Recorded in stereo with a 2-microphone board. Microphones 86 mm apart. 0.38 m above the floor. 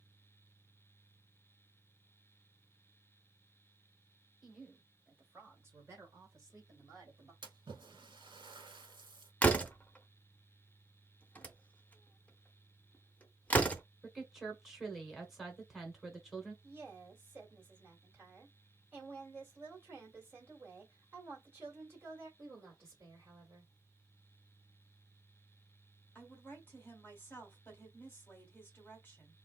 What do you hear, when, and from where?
4.4 s a woman speaking: 5° right (ahead or behind), 1.0 m; by 7.3 s 45° right (ahead or behind), 1.7 m
7.4 s a splash: 85° right, 0.9 m
9.4 s a door slam: 20° left (ahead or behind), 0.5 m
14.0 s a woman speaking: centre (ahead or behind), 1.1 m
16.6 s a woman speaking: 25° right (ahead or behind), 1.9 m
22.4 s a woman speaking: 25° right (ahead or behind), 1.8 m
26.1 s a woman speaking: 25° left (ahead or behind), 1.5 m